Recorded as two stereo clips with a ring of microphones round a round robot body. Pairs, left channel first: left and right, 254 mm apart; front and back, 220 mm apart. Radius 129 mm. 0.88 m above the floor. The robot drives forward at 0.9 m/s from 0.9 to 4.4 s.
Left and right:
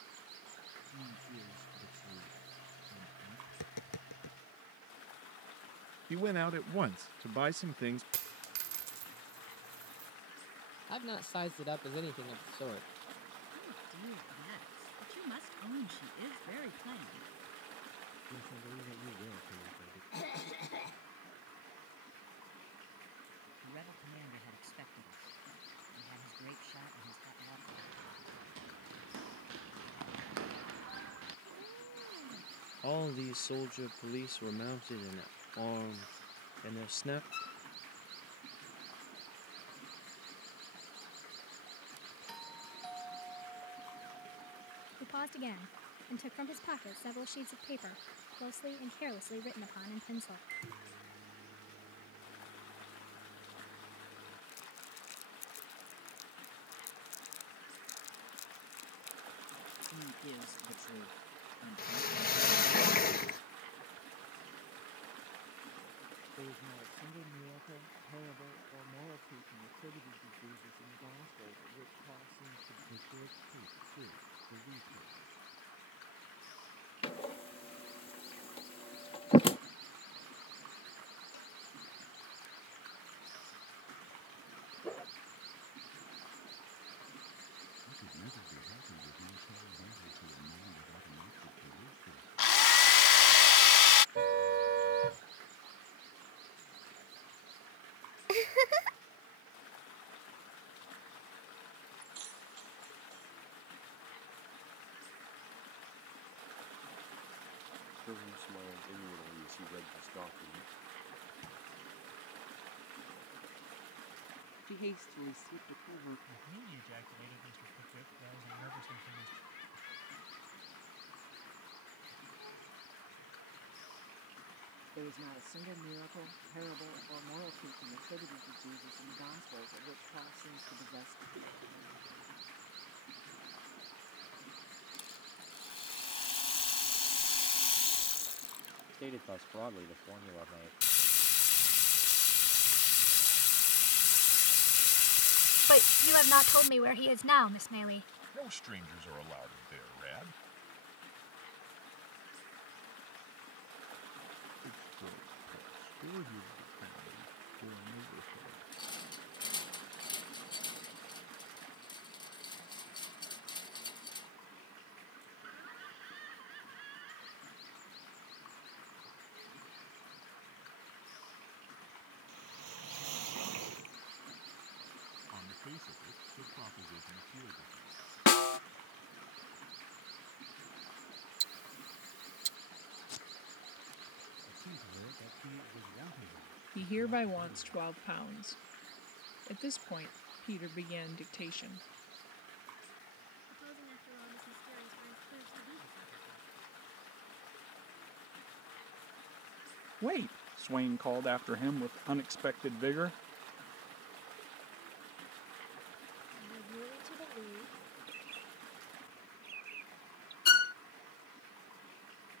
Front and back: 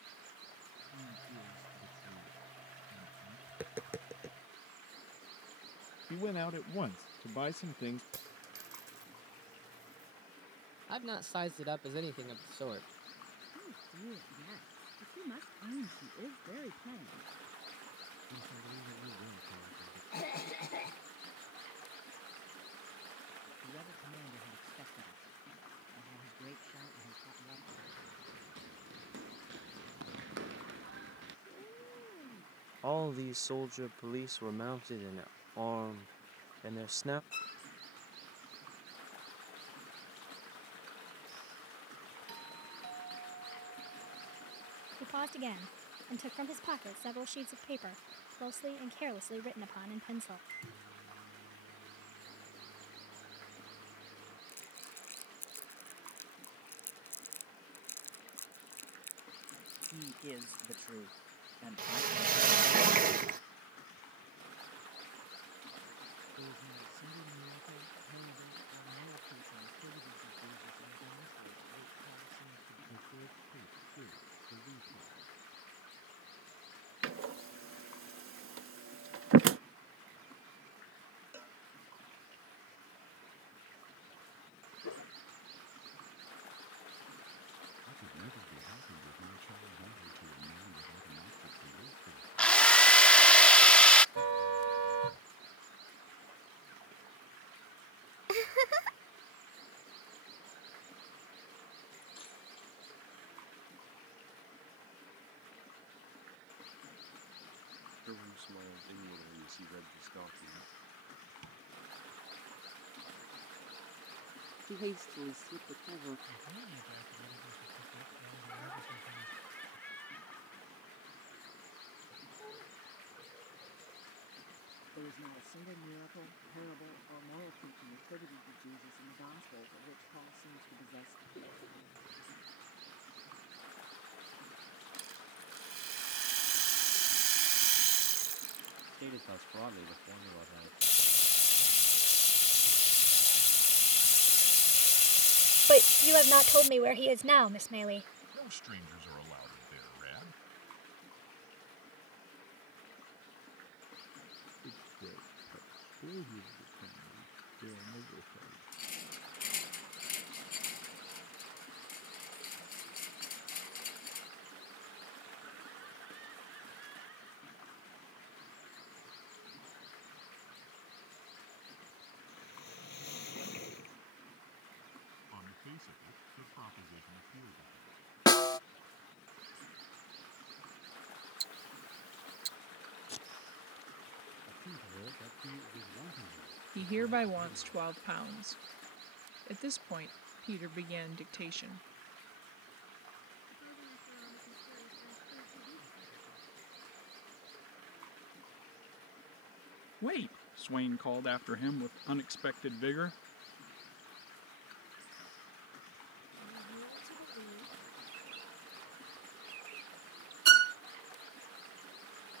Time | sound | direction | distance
0.9 | a man speaking | 140° right | ?
3.5 | tapping | 95° left | ?
6.1 | a man speaking | 55° right | ?
8.1 | a dropped coin | 105° right | ?
10.9 | a man speaking | 135° left | ?
13.6 | a woman speaking | 100° right | ?
18.3 | a man speaking | 175° left | ?
20.1 | a cough | 45° left | ?
23.6 | a man speaking | 95° right | ?
27.7 | running footsteps | 130° right | ?
31.4 | a cat meowing | 70° right | ?
32.8 | a man speaking | 115° left | ?
37.3 | a violin | 55° left | ?
42.3 | a doorbell | straight behind | ?
45.0 | a woman speaking | 135° left | ?
50.5 | a microwave | 145° right | ?
54.5 | crumpling | 80° left | ?
59.9 | a man speaking | 100° left | ?
61.8 | a whoosh | 140° left | ?
66.4 | a woman speaking | 175° right | ?
72.9 | a man speaking | 50° right | ?
77.0 | a door slam | 160° left | ?
81.3 | a cowbell | 100° left | ?
84.8 | a whoosh | 5° left | ?
87.9 | a man speaking | 140° left | ?
92.4 | a drill | 85° left | ?
94.2 | a car horn | 145° right | ?
98.3 | a giggle | 150° right | ?
102.0 | keys jangling | 70° right | ?
108.1 | a man speaking | 170° right | ?
111.4 | tapping | 170° right | ?
114.7 | a woman speaking | 105° left | ?
116.3 | a man speaking | 140° right | ?
118.4 | laughter | 80° left | ?
125.0 | a woman speaking | 45° right | ?
131.3 | a cough | 60° right | ?
134.9 | a rattle | 160° left | ?
138.9 | a man speaking | 175° left | ?
140.8 | frying | 60° left | ?
145.7 | a woman speaking | 125° left | ?
148.3 | a man speaking | straight behind | ?
154.6 | a man speaking | 65° right | ?
158.7 | a rattle | 25° left | ?
165.4 | laughter | 130° right | ?
172.3 | a whoosh | 55° right | ?
175.3 | a man speaking | 155° right | ?
178.3 | a snare drum | 75° left | ?
181.4 | ticking | 130° right | ?
183.1 | tape being pulled | 65° left | ?
184.5 | a man speaking | 100° right | ?
186.8 | a woman speaking | 145° left | ?
193.5 | a woman speaking | 45° right | ?
200.0 | a man speaking | 15° right | ?
206.3 | a woman speaking | 5° right | ?
208.1 | a bird | 145° right | ?
210.4 | a violin | 140° left | ?